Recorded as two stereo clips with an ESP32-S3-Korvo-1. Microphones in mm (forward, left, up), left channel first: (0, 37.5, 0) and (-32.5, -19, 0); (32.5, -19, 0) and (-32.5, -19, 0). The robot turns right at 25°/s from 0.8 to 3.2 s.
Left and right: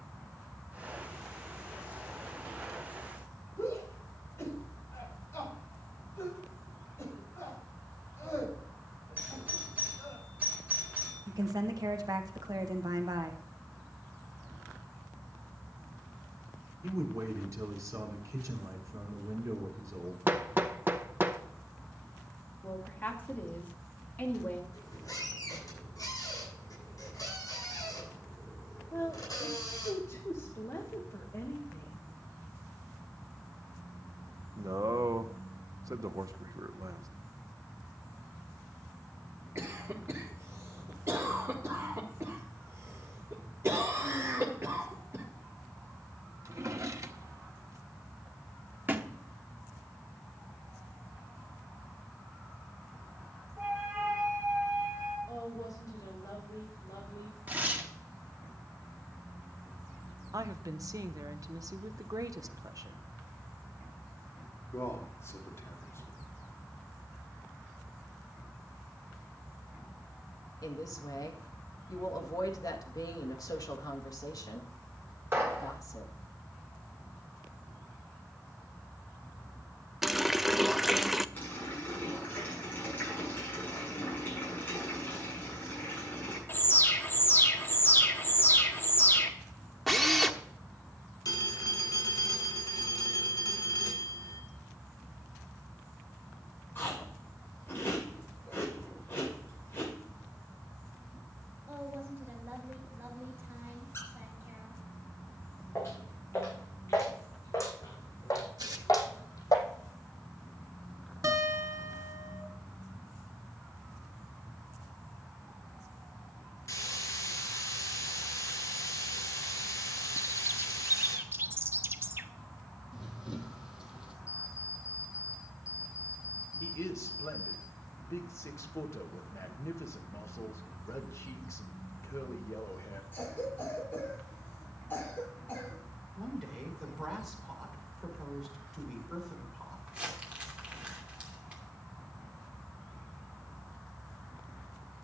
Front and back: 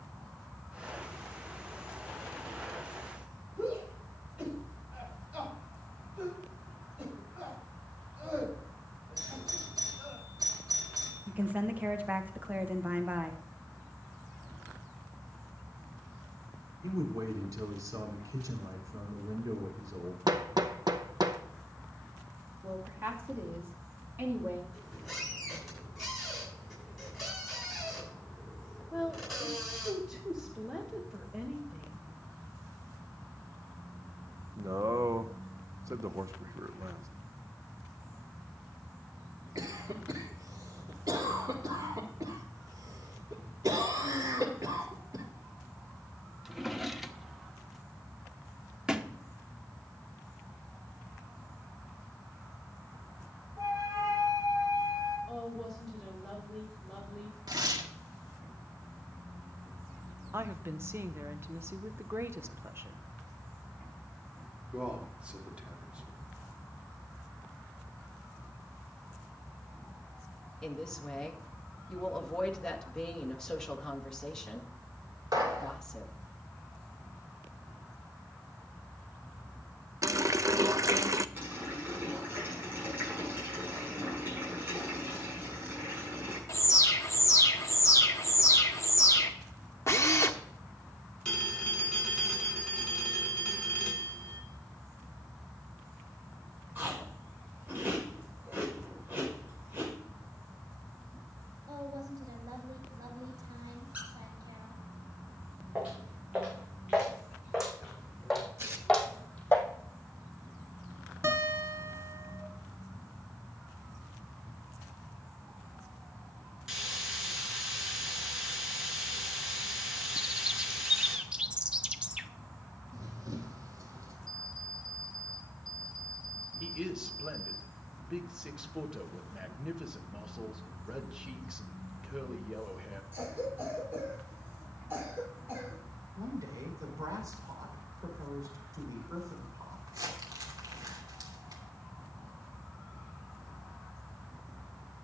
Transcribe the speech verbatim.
You can send the carriage back to the Clarendon by and by. He would wait until he saw the kitchen light from the window of his old. Well, perhaps it is. Anyway. Well, it's really too splendid for anything. No. Said the horse were here at last. I have been seeing their intimacy with the greatest pleasure. Go on, Silver Towers. In this way, you will avoid that bane of social conversation, gossip. He is splendid. Big six-footer with magnificent muscles, red cheeks, and curly yellow hair. One day, the brass pot proposed to the earthen pot.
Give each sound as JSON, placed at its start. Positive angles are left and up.
{"t": 3.6, "sound": "a shout", "azimuth_deg": 110, "distance_m": 7.5}
{"t": 9.2, "sound": "a doorbell", "azimuth_deg": 175, "distance_m": 6.0}
{"t": 11.3, "sound": "a woman speaking", "azimuth_deg": -120, "distance_m": 1.3}
{"t": 16.8, "sound": "a man speaking", "azimuth_deg": -155, "distance_m": 3.5}
{"t": 20.3, "sound": "hammering", "azimuth_deg": 180, "distance_m": 0.8}
{"t": 22.6, "sound": "a woman speaking", "azimuth_deg": 125, "distance_m": 2.0}
{"t": 24.7, "sound": "a squeak", "azimuth_deg": 90, "distance_m": 7.5}
{"t": 28.9, "sound": "a woman speaking", "azimuth_deg": 100, "distance_m": 1.6}
{"t": 34.6, "sound": "a man speaking", "azimuth_deg": -145, "distance_m": 0.8}
{"t": 39.5, "sound": "a cough", "azimuth_deg": -165, "distance_m": 3.5}
{"t": 46.5, "sound": "a drawer", "azimuth_deg": -95, "distance_m": 0.9}
{"t": 48.9, "sound": "a thud", "azimuth_deg": -115, "distance_m": 0.8}
{"t": 53.6, "sound": "a flute", "azimuth_deg": 170, "distance_m": 5.5}
{"t": 55.3, "sound": "a woman speaking", "azimuth_deg": 85, "distance_m": 5.5}
{"t": 57.5, "sound": "tearing paper", "azimuth_deg": 180, "distance_m": 1.6}
{"t": 60.3, "sound": "a woman speaking", "azimuth_deg": -135, "distance_m": 0.9}
{"t": 64.7, "sound": "a man speaking", "azimuth_deg": 105, "distance_m": 2.5}
{"t": 70.6, "sound": "a woman speaking", "azimuth_deg": 80, "distance_m": 1.9}
{"t": 75.3, "sound": "a gunshot", "azimuth_deg": -175, "distance_m": 4.5}
{"t": 80.0, "sound": "a running tap", "azimuth_deg": 155, "distance_m": 0.5}
{"t": 81.3, "sound": "a running tap", "azimuth_deg": 120, "distance_m": 7.5}
{"t": 86.5, "sound": "an alarm", "azimuth_deg": 20, "distance_m": 1.2}
{"t": 89.9, "sound": "a drill", "azimuth_deg": -30, "distance_m": 1.1}
{"t": 91.2, "sound": "a phone ringing", "azimuth_deg": 70, "distance_m": 2.5}
{"t": 96.8, "sound": "chewing", "azimuth_deg": 115, "distance_m": 6.5}
{"t": 101.7, "sound": "a woman speaking", "azimuth_deg": 180, "distance_m": 6.5}
{"t": 103.9, "sound": "a squeak", "azimuth_deg": 110, "distance_m": 4.0}
{"t": 105.8, "sound": "footsteps", "azimuth_deg": 110, "distance_m": 6.5}
{"t": 108.6, "sound": "tearing paper", "azimuth_deg": -135, "distance_m": 1.5}
{"t": 111.2, "sound": "a guitar", "azimuth_deg": -140, "distance_m": 2.5}
{"t": 116.7, "sound": "frying", "azimuth_deg": 100, "distance_m": 4.5}
{"t": 120.2, "sound": "a bird", "azimuth_deg": -115, "distance_m": 0.6}
{"t": 122.9, "sound": "running footsteps", "azimuth_deg": 160, "distance_m": 3.0}
{"t": 124.3, "sound": "an alarm clock", "azimuth_deg": 165, "distance_m": 6.0}
{"t": 126.6, "sound": "a man speaking", "azimuth_deg": 100, "distance_m": 1.5}
{"t": 133.1, "sound": "a cough", "azimuth_deg": 120, "distance_m": 5.0}
{"t": 136.2, "sound": "a woman speaking", "azimuth_deg": 155, "distance_m": 5.0}
{"t": 139.9, "sound": "crumpling", "azimuth_deg": 170, "distance_m": 3.0}